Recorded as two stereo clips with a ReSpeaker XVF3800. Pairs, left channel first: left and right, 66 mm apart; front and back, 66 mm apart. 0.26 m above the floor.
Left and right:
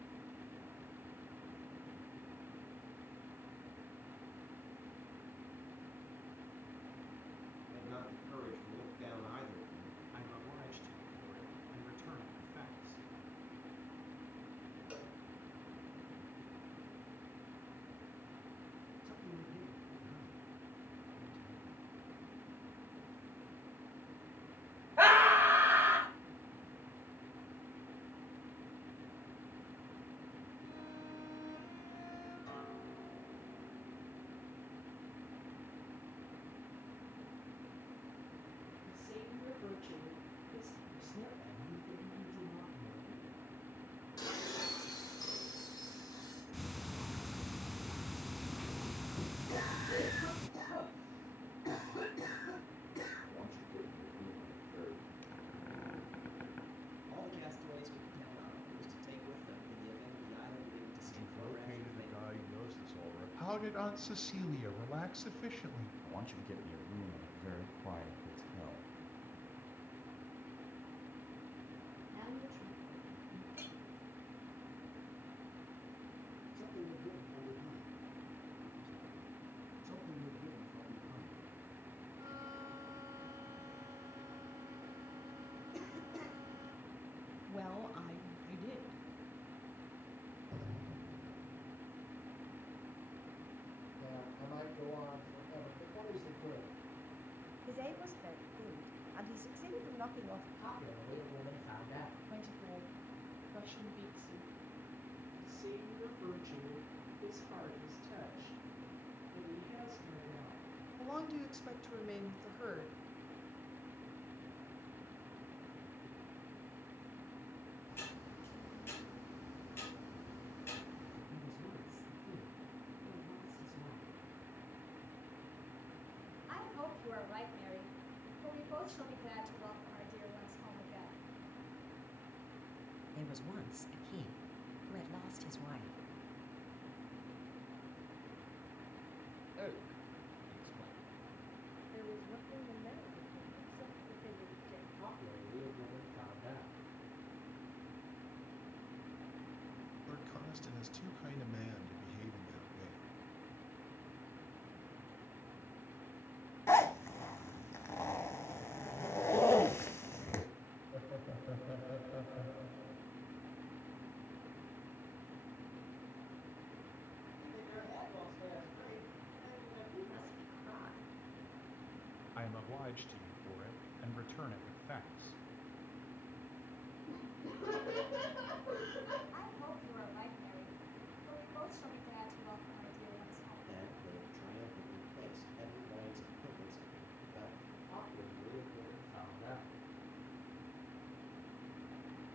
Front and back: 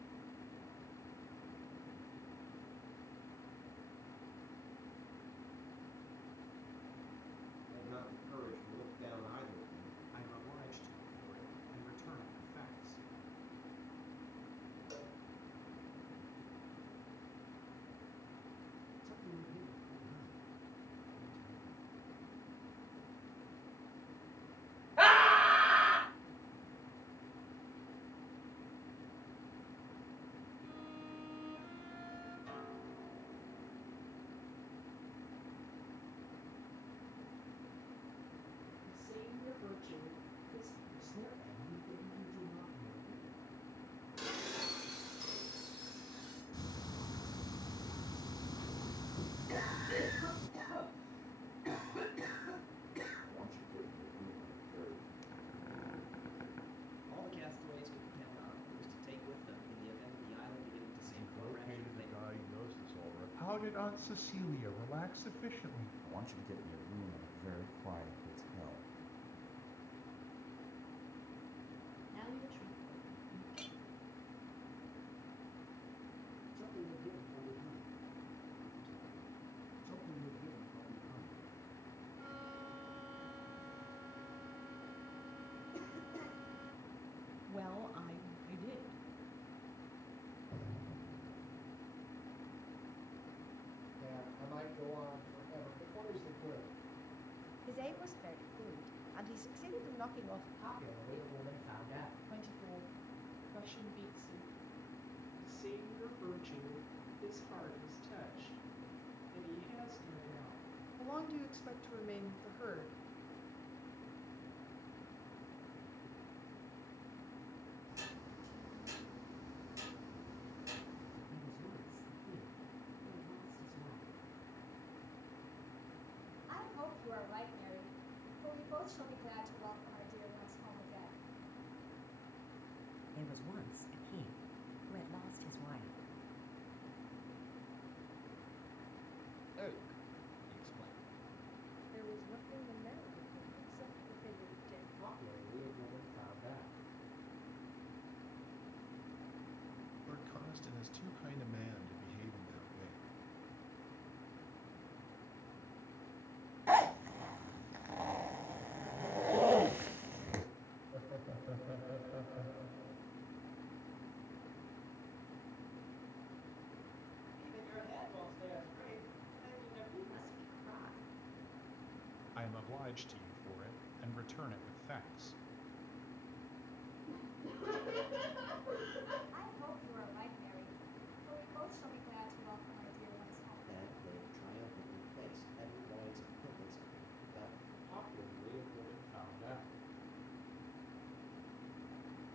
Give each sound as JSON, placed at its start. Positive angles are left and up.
{"t": 7.7, "sound": "a man speaking", "azimuth_deg": 175, "distance_m": 3.0}
{"t": 10.1, "sound": "a man speaking", "azimuth_deg": -40, "distance_m": 3.0}
{"t": 14.9, "sound": "a cowbell", "azimuth_deg": -160, "distance_m": 1.9}
{"t": 19.0, "sound": "a man speaking", "azimuth_deg": -160, "distance_m": 3.5}
{"t": 25.0, "sound": "a scream", "azimuth_deg": -115, "distance_m": 1.8}
{"t": 30.6, "sound": "a violin", "azimuth_deg": 105, "distance_m": 6.5}
{"t": 32.5, "sound": "a guitar", "azimuth_deg": 110, "distance_m": 8.0}
{"t": 38.9, "sound": "a woman speaking", "azimuth_deg": 170, "distance_m": 5.0}
{"t": 40.9, "sound": "a man speaking", "azimuth_deg": 150, "distance_m": 4.5}
{"t": 44.2, "sound": "dishes clattering", "azimuth_deg": 95, "distance_m": 5.5}
{"t": 46.5, "sound": "ticking", "azimuth_deg": 0, "distance_m": 0.6}
{"t": 49.5, "sound": "a cough", "azimuth_deg": 80, "distance_m": 4.0}
{"t": 53.3, "sound": "a man speaking", "azimuth_deg": 145, "distance_m": 7.5}
{"t": 55.2, "sound": "a squeak", "azimuth_deg": 30, "distance_m": 2.0}
{"t": 57.1, "sound": "a man speaking", "azimuth_deg": -110, "distance_m": 3.0}
{"t": 61.1, "sound": "a man speaking", "azimuth_deg": -175, "distance_m": 1.0}
{"t": 63.4, "sound": "a man speaking", "azimuth_deg": 15, "distance_m": 1.1}
{"t": 66.0, "sound": "a man speaking", "azimuth_deg": 155, "distance_m": 1.6}
{"t": 72.1, "sound": "a woman speaking", "azimuth_deg": -100, "distance_m": 1.8}
{"t": 73.5, "sound": "a clink", "azimuth_deg": -110, "distance_m": 1.2}
{"t": 76.5, "sound": "a man speaking", "azimuth_deg": 100, "distance_m": 9.5}
{"t": 79.8, "sound": "a man speaking", "azimuth_deg": -55, "distance_m": 2.5}
{"t": 82.2, "sound": "a violin", "azimuth_deg": -105, "distance_m": 3.0}
{"t": 85.7, "sound": "a cough", "azimuth_deg": -15, "distance_m": 1.3}
{"t": 87.5, "sound": "a woman speaking", "azimuth_deg": 155, "distance_m": 1.2}
{"t": 90.5, "sound": "an explosion", "azimuth_deg": -60, "distance_m": 2.5}
{"t": 94.0, "sound": "a man speaking", "azimuth_deg": 100, "distance_m": 7.0}
{"t": 97.7, "sound": "a woman speaking", "azimuth_deg": -115, "distance_m": 1.1}
{"t": 100.6, "sound": "a man speaking", "azimuth_deg": 130, "distance_m": 5.0}
{"t": 102.3, "sound": "a woman speaking", "azimuth_deg": -130, "distance_m": 1.5}
{"t": 105.4, "sound": "a woman speaking", "azimuth_deg": -90, "distance_m": 3.5}
{"t": 111.0, "sound": "a woman speaking", "azimuth_deg": 20, "distance_m": 1.5}
{"t": 117.9, "sound": "ticking", "azimuth_deg": 145, "distance_m": 4.5}
{"t": 121.3, "sound": "a woman speaking", "azimuth_deg": 125, "distance_m": 2.5}
{"t": 126.5, "sound": "a woman speaking", "azimuth_deg": -165, "distance_m": 3.5}
{"t": 133.2, "sound": "a woman speaking", "azimuth_deg": 15, "distance_m": 1.0}
{"t": 139.6, "sound": "a man speaking", "azimuth_deg": -55, "distance_m": 1.0}
{"t": 141.9, "sound": "a woman speaking", "azimuth_deg": 100, "distance_m": 1.0}
{"t": 144.9, "sound": "a man speaking", "azimuth_deg": -145, "distance_m": 4.5}
{"t": 150.1, "sound": "a man speaking", "azimuth_deg": 150, "distance_m": 0.9}
{"t": 156.7, "sound": "a zipper", "azimuth_deg": 130, "distance_m": 1.0}
{"t": 160.9, "sound": "laughter", "azimuth_deg": 145, "distance_m": 1.5}
{"t": 167.4, "sound": "a man speaking", "azimuth_deg": 100, "distance_m": 6.5}
{"t": 169.9, "sound": "a woman speaking", "azimuth_deg": -150, "distance_m": 4.5}
{"t": 172.3, "sound": "a man speaking", "azimuth_deg": 85, "distance_m": 1.1}
{"t": 177.1, "sound": "laughter", "azimuth_deg": 125, "distance_m": 8.0}
{"t": 179.3, "sound": "a woman speaking", "azimuth_deg": 130, "distance_m": 2.5}
{"t": 183.7, "sound": "a man speaking", "azimuth_deg": -140, "distance_m": 5.0}
{"t": 187.8, "sound": "a man speaking", "azimuth_deg": 110, "distance_m": 8.0}